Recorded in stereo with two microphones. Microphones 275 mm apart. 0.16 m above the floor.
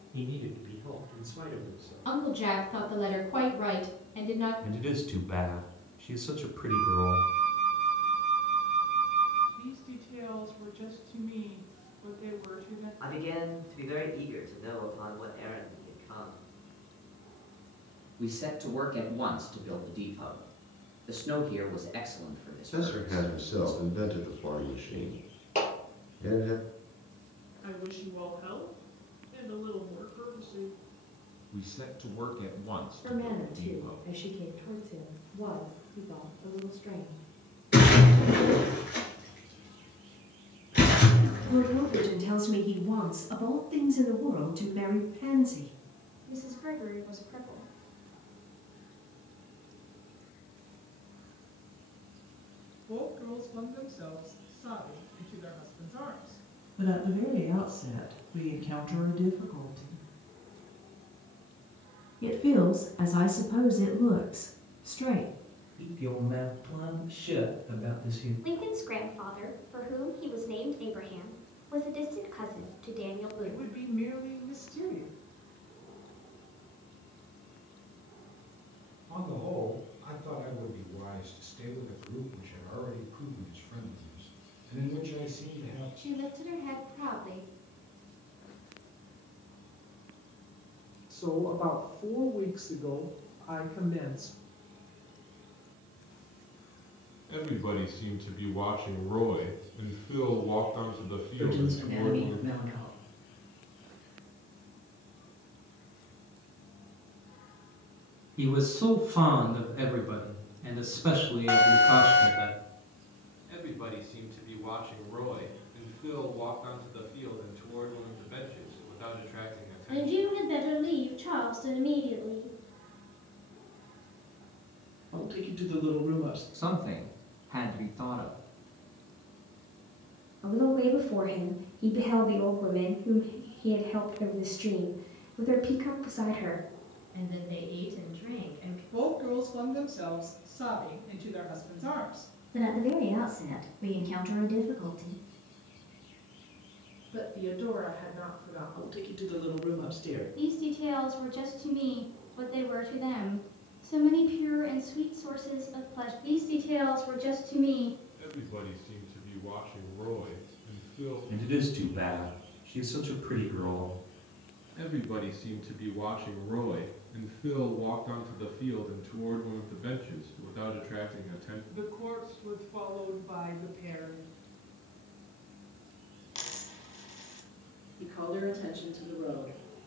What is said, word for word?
He needed to be helped in spite of himself. Uncle Jack thought the letter quite right and did not. And it is too bad. She is such a pretty girl. These details were just to me what they were to them. I began to be very eager to know upon what errand he had come. We set to work at once to build the depot. The snow here was excellent for this purpose. Spencer had himself invented the flying machine. And it had... I wish you all health and a little more courtesy. We set to work at once. Her manner, too, as she came towards him, was, he thought, a little strange. Lord Wilverton tells me he wants, of all things in the world, to marry Pansy. Missus Gregory was a cripple. Both girls flung themselves, sobbing, into their husbands' arms. But at the very outset, we encounter a difficulty. It feels, as I suppose it looks, straight. Keep your mouth plumb shut about this here. Lincoln's grandfather, for whom he was named Abraham, was a distant cousin to Daniel Boone. It would be merely mysterious. On the whole, I thought I would be wise to stay with a group which had already proven its friendliness, and in which I seemed to have... She lifted her head proudly. So about four weeks ago, I commenced. Everybody seemed to be watching Roy, and Phil walked onto the field. Virgin's Anatomy of Melancholy. He was so fond of everybody, and especially of Lukashka, that everybody seemed to be watching Roy, and Phil walked onto the field and toward one of the benches without attracting attention. And you had better leave Charleston immediately. I'll take you to the little room upstairs. Something had to be thought of. A little way before him, he beheld the old woman whom he had helped over the stream, with her peacock beside her. And then they ate and drank, and both girls flung themselves, sobbing, into their husbands' arms. But at the very outset, we encounter a difficulty. But Theodora had not forgotten. I'll take you to the little room upstairs. These details were just to me what they were to them. So many pure and sweet sources of pleasure. These details were just to me. Everybody seemed to be watching Roy, and Phil... And it is too bad. She is such a pretty girl. Everybody seemed to be watching Roy, and Phil walked onto the field and toward one of the benches without attracting attention. The corpse was followed by the parent. He called her attention to the road.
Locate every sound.
0.1 s a man speaking: 10° right (ahead or behind), 1.5 m; by 2.1 s 45° right (ahead or behind), 2.5 m
2.0 s a woman speaking: 25° left (ahead or behind), 1.4 m
4.6 s a man speaking: 5° left (ahead or behind), 1.0 m
6.7 s a flute: 40° right (ahead or behind), 0.7 m
9.6 s a woman speaking: 25° right (ahead or behind), 1.2 m
13.0 s a man speaking: 10° left (ahead or behind), 1.9 m
18.2 s a man speaking: 45° right (ahead or behind), 2 m
22.7 s a man speaking: 25° left (ahead or behind), 1.2 m
25.6 s a clap: 25° left (ahead or behind), 2 m
27.6 s a woman speaking: 40° right (ahead or behind), 1.7 m
31.5 s a man speaking: 20° left (ahead or behind), 1.2 m
33.0 s a woman speaking: 30° left (ahead or behind), 1.9 m
37.7 s a splash: 40° left (ahead or behind), 1.3 m
41.5 s a woman speaking: 25° right (ahead or behind), 1.6 m
46.3 s a woman speaking: 15° left (ahead or behind), 1.0 m
52.9 s a woman speaking: 10° right (ahead or behind), 1.8 m
56.8 s a woman speaking: 20° left (ahead or behind), 1.2 m
62.2 s a woman speaking: 20° left (ahead or behind), 1.2 m
65.8 s a man speaking: 30° right (ahead or behind), 2.5 m
68.4 s a woman speaking: 5° right (ahead or behind), 1.2 m
73.4 s a woman speaking: centre (ahead or behind), 1.2 m
79.1 s a man speaking: 40° right (ahead or behind), 2 m
86.0 s a woman speaking: 30° right (ahead or behind), 1.5 m
91.1 s a woman speaking: 15° left (ahead or behind), 2.5 m
97.3 s a man speaking: 20° left (ahead or behind), 1.2 m
101.4 s a man speaking: 10° right (ahead or behind), 1.9 m
108.4 s a man speaking: 10° right (ahead or behind), 1.3 m
111.5 s an alarm: 10° right (ahead or behind), 0.9 m
113.5 s a man speaking: 10° left (ahead or behind), 1.7 m
119.9 s a woman speaking: 25° right (ahead or behind), 1.2 m
125.1 s a man speaking: 30° right (ahead or behind), 1.1 m
126.5 s a man speaking: 10° right (ahead or behind), 1.1 m
130.4 s a woman speaking: 15° right (ahead or behind), 1.8 m
137.1 s a woman speaking: 40° right (ahead or behind), 1.9 m
138.9 s a woman speaking: 50° right (ahead or behind), 2.5 m
142.5 s a woman speaking: 35° right (ahead or behind), 1.8 m
147.1 s a woman speaking: 30° left (ahead or behind), 1.5 m
148.8 s a man speaking: 20° left (ahead or behind), 1.4 m
150.4 s a woman speaking: 20° left (ahead or behind), 1.0 m
156.2 s a woman speaking: 35° left (ahead or behind), 2.5 m
158.2 s a man speaking: 35° left (ahead or behind), 1.3 m
161.3 s a man speaking: 35° right (ahead or behind), 1.8 m
164.8 s a man speaking: 40° left (ahead or behind), 2 m
171.7 s a woman speaking: 25° right (ahead or behind), 1.2 m
176.3 s a dropped coin: 25° left (ahead or behind), 0.5 m
178.0 s a woman speaking: 55° right (ahead or behind), 2.5 m